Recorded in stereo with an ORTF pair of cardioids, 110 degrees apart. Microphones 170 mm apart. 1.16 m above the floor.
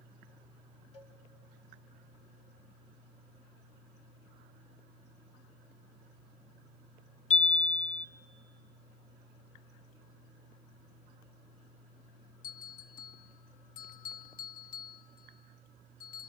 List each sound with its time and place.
0.9 s a cowbell: 35° left, 1.3 m
7.3 s a chime: 40° left, 0.9 m
12.4 s a bell: 60° left, 1.1 m